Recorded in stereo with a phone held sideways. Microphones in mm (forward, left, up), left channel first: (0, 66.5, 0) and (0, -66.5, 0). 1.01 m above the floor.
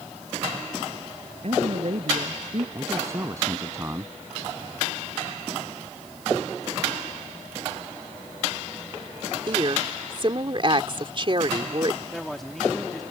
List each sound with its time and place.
1.4 s a woman speaking: 50° right (ahead or behind)
2.8 s a man speaking: 20° right (ahead or behind)
9.5 s a woman speaking: 40° right (ahead or behind)
12.1 s a man speaking: centre (ahead or behind)